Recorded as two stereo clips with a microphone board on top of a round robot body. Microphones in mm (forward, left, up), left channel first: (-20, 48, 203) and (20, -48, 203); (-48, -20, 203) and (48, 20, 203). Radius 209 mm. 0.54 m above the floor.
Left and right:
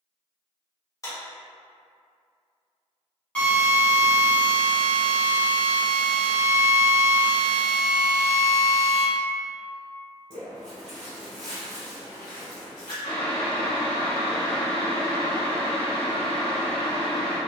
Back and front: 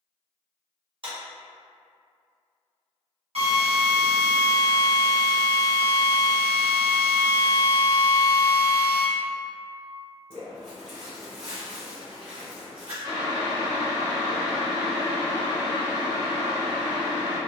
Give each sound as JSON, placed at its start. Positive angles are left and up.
{"t": 1.0, "sound": "a clap", "azimuth_deg": 55, "distance_m": 1.7}
{"t": 3.4, "sound": "a drill", "azimuth_deg": 35, "distance_m": 1.8}
{"t": 10.3, "sound": "footsteps", "azimuth_deg": -105, "distance_m": 0.7}
{"t": 13.0, "sound": "boiling", "azimuth_deg": 70, "distance_m": 1.4}